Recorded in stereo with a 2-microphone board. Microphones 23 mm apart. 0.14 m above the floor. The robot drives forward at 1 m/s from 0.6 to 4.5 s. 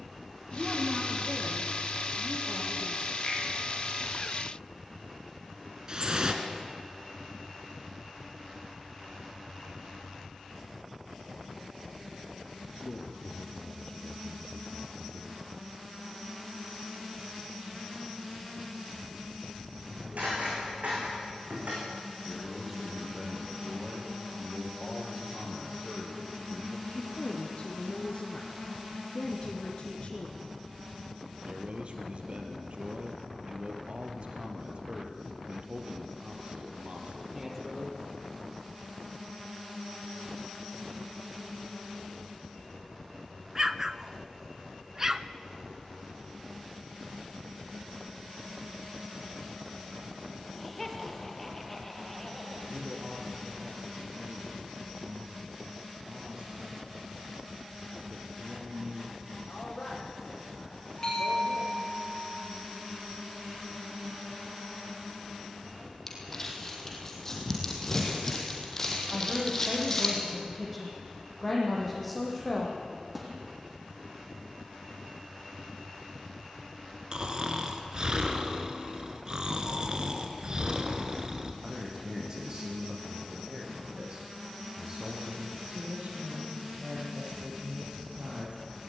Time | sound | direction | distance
0.5 | a woman speaking | 35° right (ahead or behind) | 4.5 m
3.2 | a finger snap | 10° right (ahead or behind) | 4.5 m
5.9 | dripping | 35° right (ahead or behind) | 1.8 m
12.8 | a man speaking | 40° left (ahead or behind) | 2.5 m
19.7 | dishes clattering | 80° right | 6.5 m
22.2 | a man speaking | 10° right (ahead or behind) | 6.5 m
26.9 | a woman speaking | 40° left (ahead or behind) | 2 m
31.4 | a man speaking | 55° right (ahead or behind) | 3 m
37.3 | a man speaking | 15° right (ahead or behind) | 3.5 m
43.5 | an explosion | 20° right (ahead or behind) | 0.6 m
50.4 | laughter | 5° left (ahead or behind) | 2.5 m
52.7 | a man speaking | 50° right (ahead or behind) | 3.5 m
59.5 | a man speaking | 25° left (ahead or behind) | 9.5 m
61.0 | a bell | 30° left (ahead or behind) | 9 m
66.1 | crumpling | 20° left (ahead or behind) | 3 m
69.1 | a woman speaking | centre (ahead or behind) | 6 m
73.2 | a snare drum | 5° right (ahead or behind) | 4 m
77.1 | snoring | 30° right (ahead or behind) | 1.7 m
81.6 | a man speaking | 30° right (ahead or behind) | 5.5 m
85.7 | a woman speaking | 70° right (ahead or behind) | 5 m